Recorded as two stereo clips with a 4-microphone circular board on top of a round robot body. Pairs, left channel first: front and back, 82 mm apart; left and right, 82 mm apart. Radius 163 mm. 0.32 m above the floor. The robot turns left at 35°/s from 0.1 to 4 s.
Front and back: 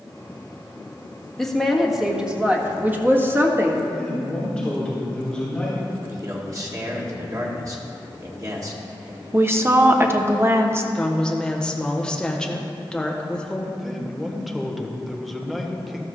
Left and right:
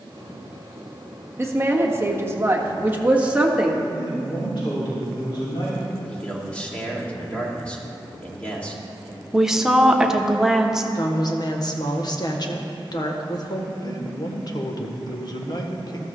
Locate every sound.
1.4 s a woman speaking: 80° right, 1.5 m; by 3.8 s 165° right, 1.5 m
3.9 s a man speaking: 85° left, 2.5 m; by 5.9 s 80° left, 2.5 m
6.0 s a man speaking: 160° left, 2.0 m
9.3 s a woman speaking: 170° right, 1.1 m
10.9 s a woman speaking: 80° left, 1.4 m
13.7 s a man speaking: 90° left, 1.4 m